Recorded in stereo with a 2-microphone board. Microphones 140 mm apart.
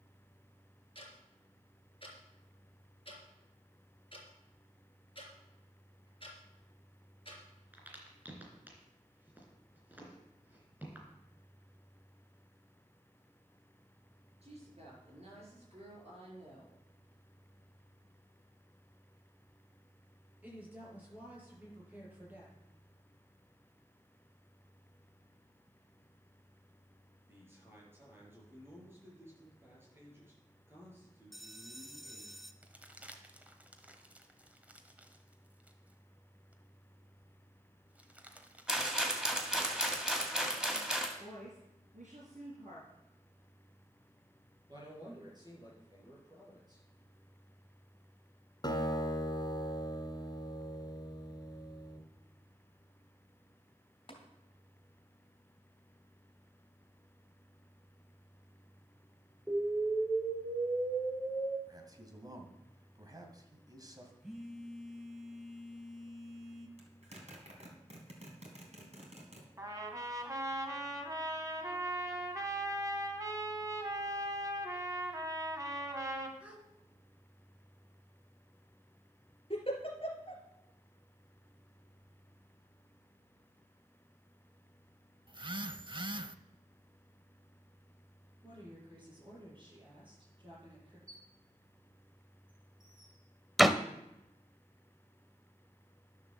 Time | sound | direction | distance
0.9 | ticking | 40° left (ahead or behind) | 3.5 m
7.7 | a crack | 15° right (ahead or behind) | 3 m
14.4 | a woman speaking | 50° right (ahead or behind) | 6 m
20.4 | a woman speaking | 10° right (ahead or behind) | 6 m
27.3 | a man speaking | 15° right (ahead or behind) | 5.5 m
31.3 | a bell | centre (ahead or behind) | 1.1 m
32.6 | crumpling | 10° right (ahead or behind) | 1.2 m
38.7 | a rattle | 5° right (ahead or behind) | 2 m
41.2 | a woman speaking | 65° right (ahead or behind) | 3.5 m
44.7 | a man speaking | 30° right (ahead or behind) | 5.5 m
48.6 | a guitar | 30° left (ahead or behind) | 1.9 m
54.1 | tapping | 45° left (ahead or behind) | 2.5 m
59.5 | an explosion | 5° right (ahead or behind) | 8 m
61.7 | a man speaking | 30° right (ahead or behind) | 2 m
64.2 | a phone buzzing | 5° right (ahead or behind) | 1.7 m
66.8 | a zipper | 55° right (ahead or behind) | 3 m
69.6 | a trumpet | 25° right (ahead or behind) | 1.8 m
76.4 | a gasp | 10° right (ahead or behind) | 1.8 m
79.5 | a giggle | 45° left (ahead or behind) | 2.5 m
85.3 | a phone buzzing | 40° right (ahead or behind) | 0.5 m
88.4 | a woman speaking | 35° right (ahead or behind) | 6.5 m
91.1 | a squeak | 75° right (ahead or behind) | 3.5 m
93.6 | a door slam | centre (ahead or behind) | 0.6 m